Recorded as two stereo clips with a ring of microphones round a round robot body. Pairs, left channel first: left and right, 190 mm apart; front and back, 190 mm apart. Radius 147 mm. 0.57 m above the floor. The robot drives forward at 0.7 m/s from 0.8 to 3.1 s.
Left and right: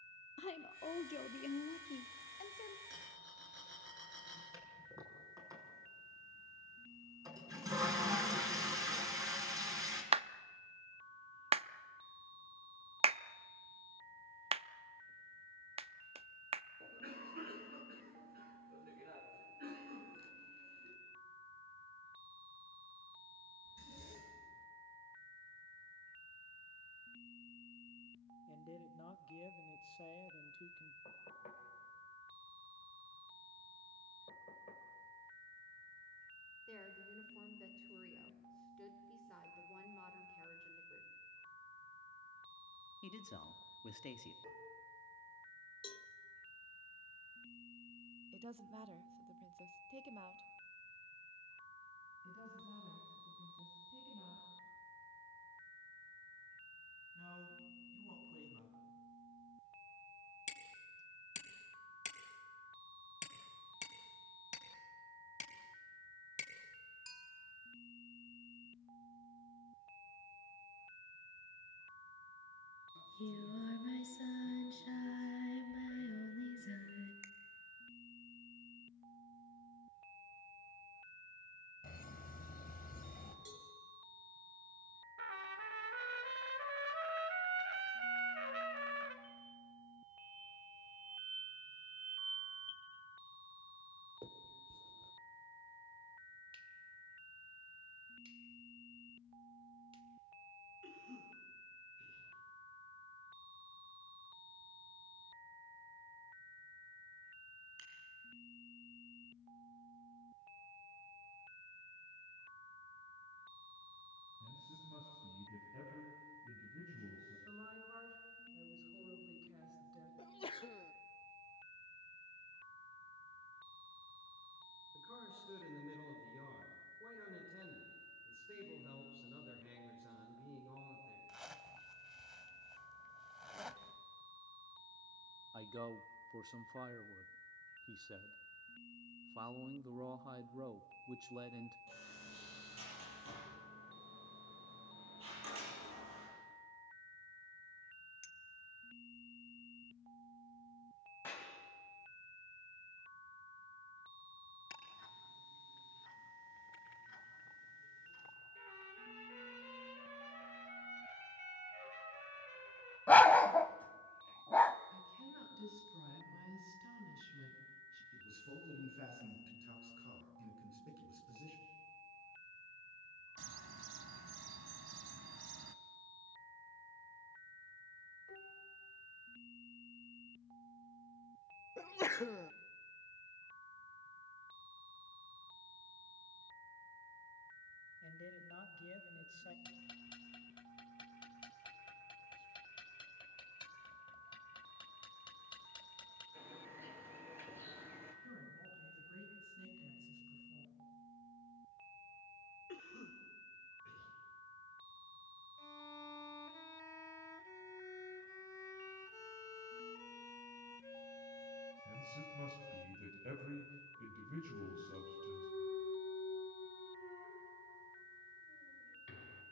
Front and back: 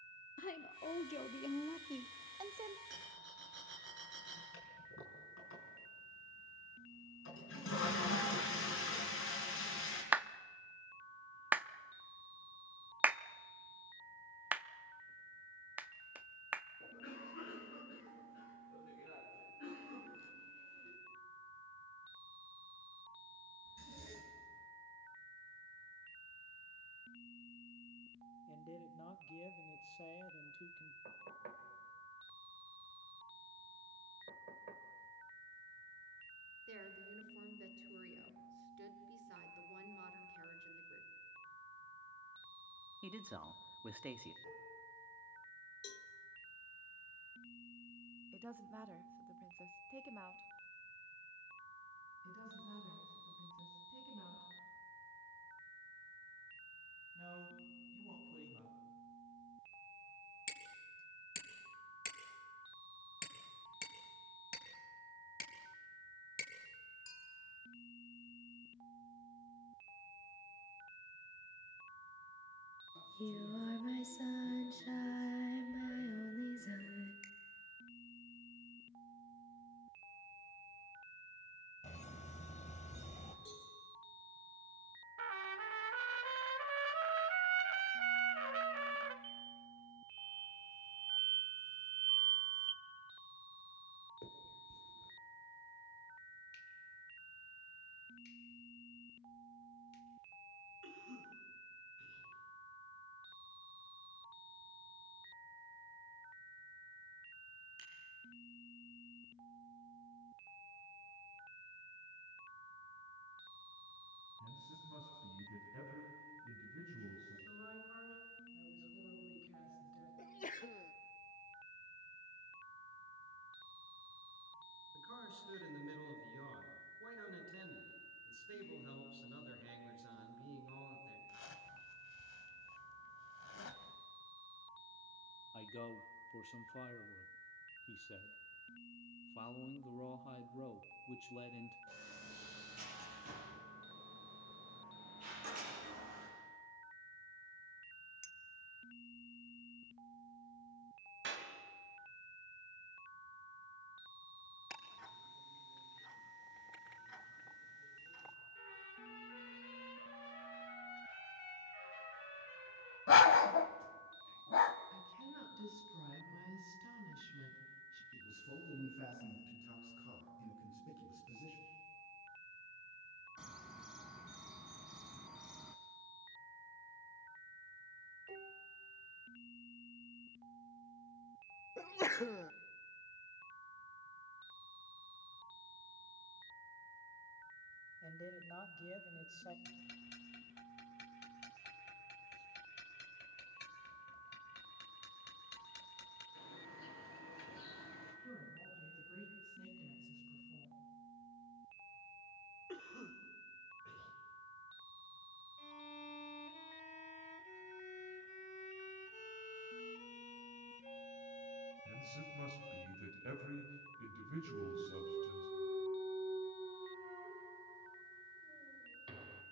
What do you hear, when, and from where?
0.4 s a woman speaking: 40° left, 1.2 m; by 2.8 s 135° left, 1.1 m
2.9 s a rattle: 135° right, 7 m
4.5 s a toilet flushing: 20° right, 6 m
10.1 s a clap: 105° right, 0.6 m
16.8 s a cough: 50° right, 6 m
23.6 s a zipper: 130° right, 5.5 m
28.5 s a man speaking: 45° left, 1.0 m
31.1 s knocking: 150° left, 2.5 m
36.7 s a woman speaking: 175° left, 2.5 m
43.0 s a man speaking: 105° left, 1.2 m
44.4 s dishes clattering: 25° right, 8.5 m
45.8 s a cowbell: 25° left, 1.4 m
48.3 s a woman speaking: 110° right, 0.6 m
52.2 s a woman speaking: 155° right, 4.5 m
57.1 s a man speaking: 110° right, 6.5 m
60.5 s hammering: 40° left, 3.5 m
67.1 s a bell: straight ahead, 5.5 m
73.0 s singing: 75° left, 4 m
77.2 s a finger snap: 15° right, 1.3 m
81.8 s laughter: 50° left, 4.5 m
83.5 s a cowbell: 70° right, 4.5 m
85.2 s a trumpet: 145° right, 0.8 m
89.2 s an explosion: 160° left, 0.7 m
94.2 s a finger snap: 30° right, 2 m
100.8 s a cough: 145° right, 7.5 m
107.8 s scissors: 120° right, 4.5 m
114.4 s a man speaking: 145° right, 5.5 m
117.5 s a woman speaking: 20° right, 9.5 m
120.2 s a sneeze: 35° left, 1.1 m
124.9 s a man speaking: 170° right, 6 m
131.3 s a zipper: straight ahead, 1.8 m
135.5 s a man speaking: 30° right, 0.7 m
141.9 s a sliding door: 120° right, 9.5 m
148.2 s a clink: 75° left, 0.9 m
151.2 s a clap: 170° left, 4 m
154.7 s ticking: 90° left, 4.5 m
158.6 s a trumpet: 40° right, 9 m
163.1 s a dog barking: 10° left, 1.2 m
164.9 s a woman speaking: 135° right, 4 m
168.1 s a man speaking: 55° right, 7.5 m
173.4 s a bird: 95° right, 0.7 m
178.3 s dishes clattering: 135° left, 1.7 m
181.8 s a sneeze: 45° left, 0.6 m
188.0 s a man speaking: 70° left, 3 m
189.7 s ticking: 25° left, 4.5 m
196.3 s a bird: 10° right, 5 m
198.2 s a man speaking: 85° right, 9 m
202.7 s a cough: 75° left, 3 m
205.6 s a violin: 25° left, 1.6 m
211.8 s a man speaking: 140° right, 4.5 m
214.5 s a clunk: 115° left, 2.5 m